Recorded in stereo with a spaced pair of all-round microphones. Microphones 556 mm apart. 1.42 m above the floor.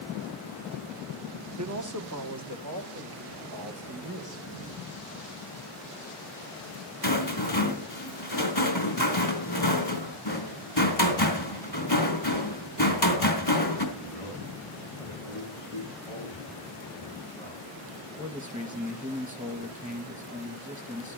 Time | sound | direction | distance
1.6 | a man speaking | 30° right (ahead or behind) | 0.8 m
7.0 | a rattle | 45° left (ahead or behind) | 2.5 m
13.9 | a man speaking | 70° right (ahead or behind) | 6 m
18.2 | a man speaking | 15° right (ahead or behind) | 2 m